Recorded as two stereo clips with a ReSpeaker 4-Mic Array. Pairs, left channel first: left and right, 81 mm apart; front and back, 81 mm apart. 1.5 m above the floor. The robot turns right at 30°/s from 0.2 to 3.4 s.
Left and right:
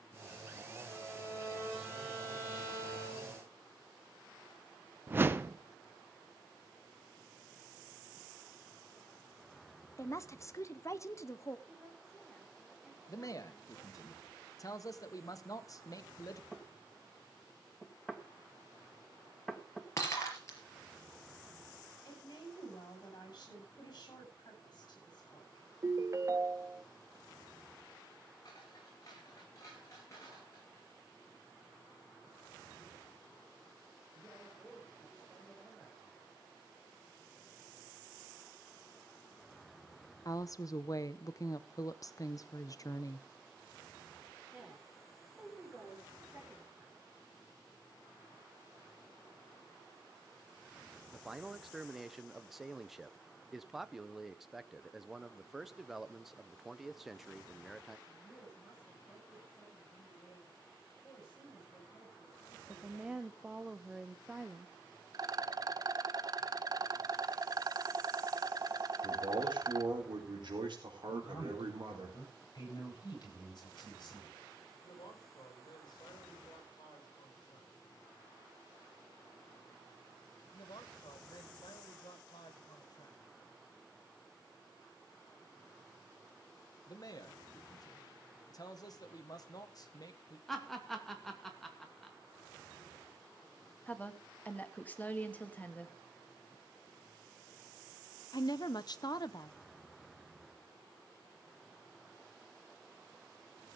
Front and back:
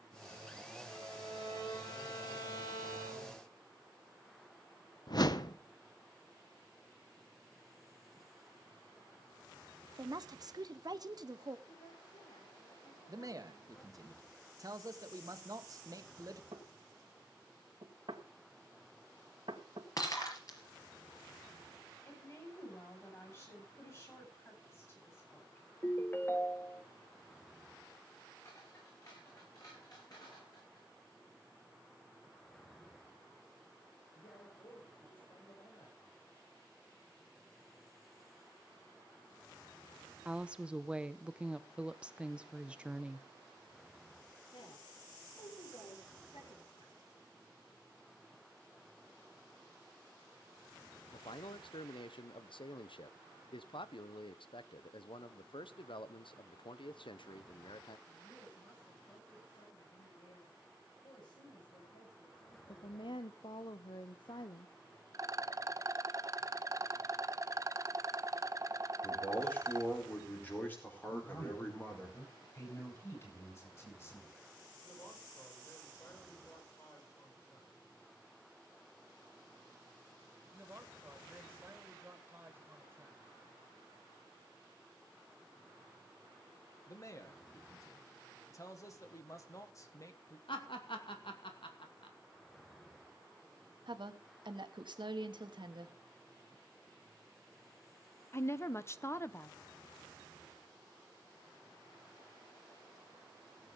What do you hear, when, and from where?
0.9 s a violin: 50° right, 9 m; by 3.4 s 25° left, 9 m
5.1 s a whoosh: 30° right, 0.7 m
10.0 s a woman speaking: 140° left, 0.7 m
11.7 s a woman speaking: straight ahead, 4.5 m
13.1 s a man speaking: 135° left, 1.2 m
16.5 s knocking: straight behind, 1.5 m
20.0 s breaking glass: 40° left, 3.5 m
22.1 s a woman speaking: 55° left, 8 m
25.8 s a ringtone: 55° right, 0.7 m
28.4 s footsteps: 45° left, 9 m; by 30.9 s 30° left, 7.5 m
34.1 s a man speaking: 5° left, 6.5 m
40.2 s a woman speaking: 110° left, 0.6 m
44.5 s a woman speaking: 10° right, 5.5 m
51.1 s a man speaking: 5° right, 0.7 m
58.1 s a woman speaking: 30° left, 9 m
62.7 s a woman speaking: 10° right, 0.6 m
65.1 s a rattle: 130° right, 0.5 m
69.0 s a man speaking: 70° right, 4.5 m
71.1 s a man speaking: 55° left, 9 m
74.8 s a man speaking: 55° left, 6 m
80.5 s a man speaking: 110° left, 1.8 m
86.9 s a man speaking: 50° left, 1.6 m
90.5 s laughter: straight ahead, 2.5 m
93.9 s a woman speaking: 160° left, 1.4 m
98.3 s a woman speaking: 55° left, 0.7 m